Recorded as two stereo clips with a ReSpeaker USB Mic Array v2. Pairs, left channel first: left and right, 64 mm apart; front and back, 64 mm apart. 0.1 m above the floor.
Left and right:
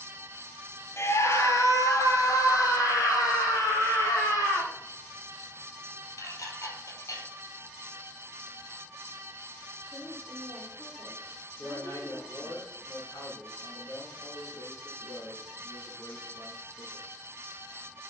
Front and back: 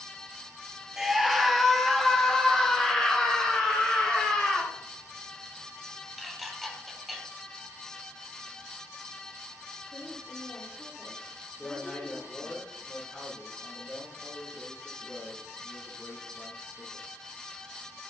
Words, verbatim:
There are neither water nor houses on the long hollow waste of road near the great white city.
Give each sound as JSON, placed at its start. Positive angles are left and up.
{"t": 1.0, "sound": "a scream", "azimuth_deg": 100, "distance_m": 1.6}
{"t": 6.2, "sound": "dishes clattering", "azimuth_deg": 90, "distance_m": 2.0}
{"t": 9.9, "sound": "a woman speaking", "azimuth_deg": 50, "distance_m": 5.5}
{"t": 11.6, "sound": "a man speaking", "azimuth_deg": 80, "distance_m": 5.5}